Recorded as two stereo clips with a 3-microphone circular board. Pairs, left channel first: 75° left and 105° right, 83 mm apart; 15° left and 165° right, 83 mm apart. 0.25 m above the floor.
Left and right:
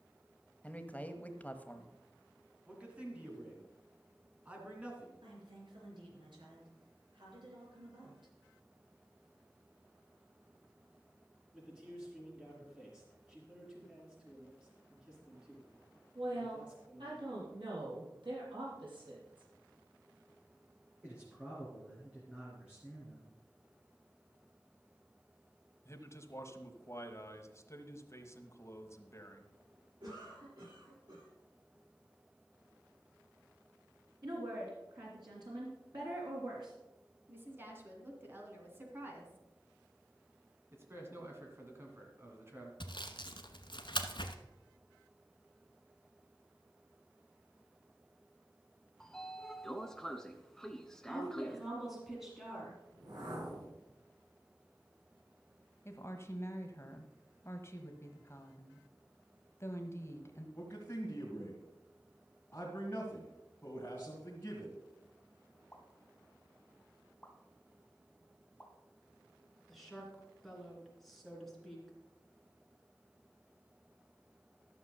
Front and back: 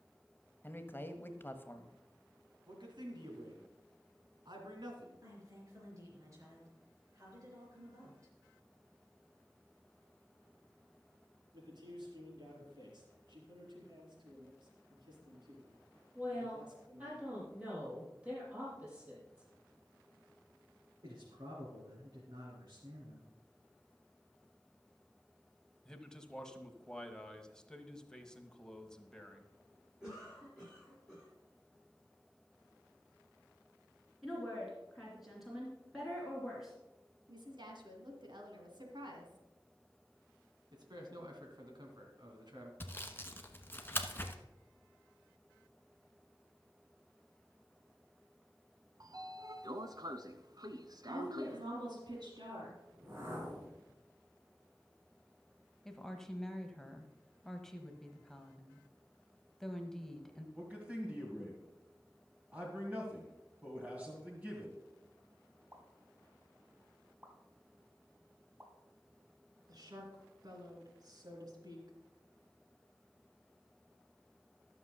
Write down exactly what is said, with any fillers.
Henry Clay, Whig Platform. What good thing do you bring? I bring nothing. I am thankful indeed, my child. How did it all come about? With the tears streaming down her face, she put her two hands to her lips and kissed them too. Well, I don't know. They're opposites. It is probable that he did not understand them. The hypnotist watched him with quiet eyes, studied his face and clothes and bearing. In a word, cried the gentleman, better or worse? Missus Dashwood looked at Eleanor with surprise. It spares no effort for the comfort of the traveler. Doors closing. Please stand clear. It's almost pitch dark. If Archie married her, Archie would be the paladin. Though indeed... And what good thing do you bring? I bring nothing, but would have something given. The shark bellowed, so to speak.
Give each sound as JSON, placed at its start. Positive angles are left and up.
{"t": 0.6, "sound": "a man speaking", "azimuth_deg": 30, "distance_m": 1.0}
{"t": 2.7, "sound": "a man speaking", "azimuth_deg": -175, "distance_m": 3.0}
{"t": 5.2, "sound": "a woman speaking", "azimuth_deg": -120, "distance_m": 5.5}
{"t": 11.5, "sound": "a man speaking", "azimuth_deg": 175, "distance_m": 5.0}
{"t": 16.1, "sound": "a woman speaking", "azimuth_deg": -90, "distance_m": 7.0}
{"t": 21.0, "sound": "a man speaking", "azimuth_deg": 180, "distance_m": 3.0}
{"t": 25.9, "sound": "a man speaking", "azimuth_deg": 90, "distance_m": 1.2}
{"t": 30.0, "sound": "a cough", "azimuth_deg": -85, "distance_m": 7.5}
{"t": 34.2, "sound": "a woman speaking", "azimuth_deg": -80, "distance_m": 2.5}
{"t": 37.3, "sound": "a woman speaking", "azimuth_deg": -165, "distance_m": 2.5}
{"t": 40.7, "sound": "a man speaking", "azimuth_deg": -160, "distance_m": 2.0}
{"t": 42.8, "sound": "sawing", "azimuth_deg": 75, "distance_m": 1.0}
{"t": 49.0, "sound": "a sliding door", "azimuth_deg": 160, "distance_m": 0.8}
{"t": 51.1, "sound": "a woman speaking", "azimuth_deg": 170, "distance_m": 5.5}
{"t": 52.9, "sound": "a whoosh", "azimuth_deg": -115, "distance_m": 3.5}
{"t": 55.9, "sound": "a woman speaking", "azimuth_deg": 95, "distance_m": 1.1}
{"t": 60.5, "sound": "a man speaking", "azimuth_deg": 130, "distance_m": 2.5}
{"t": 65.7, "sound": "a pop", "azimuth_deg": 140, "distance_m": 2.0}
{"t": 69.7, "sound": "a woman speaking", "azimuth_deg": 165, "distance_m": 3.5}